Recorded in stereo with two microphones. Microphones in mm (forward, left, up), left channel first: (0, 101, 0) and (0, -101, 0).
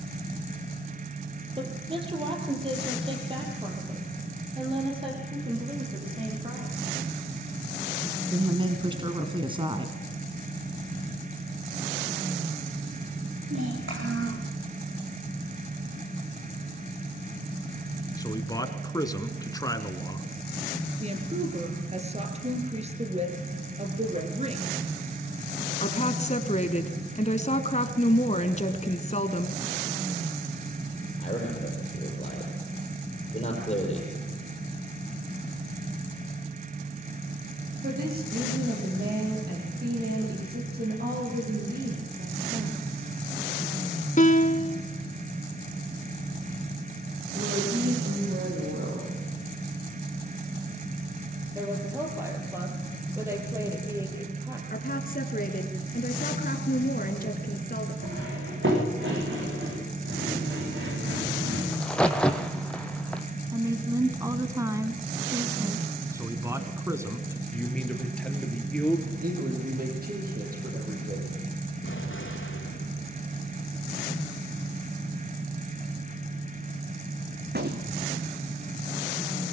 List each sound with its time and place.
1.6 s a woman speaking: 25° right (ahead or behind), 4 m
8.3 s a woman speaking: 25° right (ahead or behind), 1.4 m
13.5 s a child speaking: 80° right, 5.5 m
18.2 s a man speaking: 20° left (ahead or behind), 1.6 m
21.0 s a woman speaking: 35° right (ahead or behind), 2.5 m
25.8 s a woman speaking: 35° left (ahead or behind), 1.3 m
31.2 s a man speaking: 30° left (ahead or behind), 5 m
37.8 s a woman speaking: 50° right (ahead or behind), 7 m
44.2 s a piano: 40° left (ahead or behind), 0.7 m
47.3 s a woman speaking: 60° right (ahead or behind), 6.5 m
51.5 s a woman speaking: 15° right (ahead or behind), 4.5 m
54.7 s a woman speaking: 45° left (ahead or behind), 2 m
58.0 s cutlery clinking: 75° right (ahead or behind), 9 m
61.7 s a crack: 5° left (ahead or behind), 1.5 m
63.5 s a woman speaking: 15° right (ahead or behind), 1.1 m
66.1 s a man speaking: 15° right (ahead or behind), 1.1 m
67.5 s a man speaking: 5° left (ahead or behind), 3 m
69.1 s a man speaking: 45° right (ahead or behind), 5.5 m
71.8 s an explosion: 85° left, 4 m
77.5 s a gunshot: 55° right (ahead or behind), 2.5 m